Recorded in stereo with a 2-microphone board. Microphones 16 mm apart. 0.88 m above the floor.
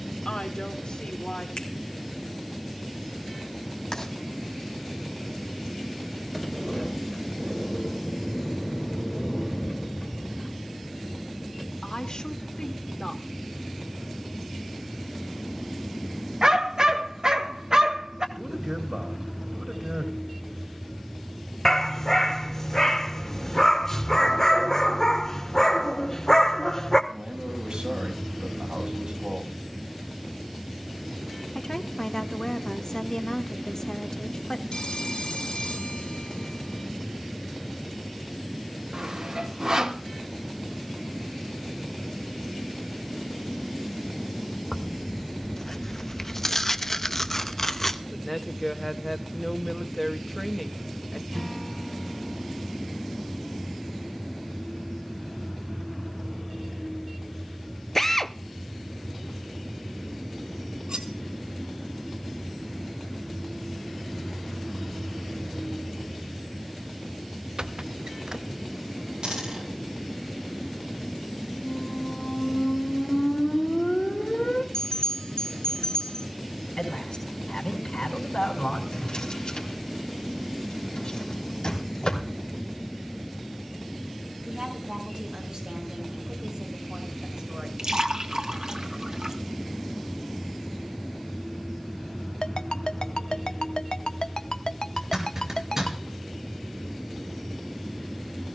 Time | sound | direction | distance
0.2 | a woman speaking | 70° left (ahead or behind) | 2 m
1.6 | a finger snap | 60° left (ahead or behind) | 3.5 m
3.9 | writing | 35° left (ahead or behind) | 3 m
6.3 | a sliding door | centre (ahead or behind) | 1.9 m
11.8 | a woman speaking | 60° left (ahead or behind) | 1.7 m
16.4 | a dog barking | 45° right (ahead or behind) | 1.5 m
18.4 | a man speaking | 40° right (ahead or behind) | 2 m
21.6 | a dog barking | 25° left (ahead or behind) | 1.2 m
27.1 | a man speaking | 85° right | 5.5 m
31.6 | a woman speaking | 40° left (ahead or behind) | 1.2 m
34.7 | a phone ringing | 65° left (ahead or behind) | 1.5 m
38.9 | sawing | 50° right (ahead or behind) | 1.1 m
44.7 | tearing paper | 20° left (ahead or behind) | 0.8 m
48.1 | a woman speaking | 10° left (ahead or behind) | 1.0 m
51.3 | a guitar | 10° left (ahead or behind) | 7 m
58.0 | a drill | 15° left (ahead or behind) | 0.5 m
60.9 | cutlery clinking | 80° right | 2 m
67.6 | a squeak | 60° right (ahead or behind) | 0.6 m
69.2 | a dropped coin | 75° right (ahead or behind) | 8 m
71.5 | a squeak | 70° left (ahead or behind) | 2.5 m
74.7 | a bell | 70° left (ahead or behind) | 3.5 m
76.8 | a man speaking | 75° left (ahead or behind) | 4 m
78.9 | a drawer | 65° left (ahead or behind) | 3.5 m
84.4 | a woman speaking | 60° right (ahead or behind) | 4.5 m
87.8 | a splash | 45° right (ahead or behind) | 1.2 m
92.4 | a ringtone | 60° left (ahead or behind) | 0.8 m
95.0 | a zipper | 30° right (ahead or behind) | 4 m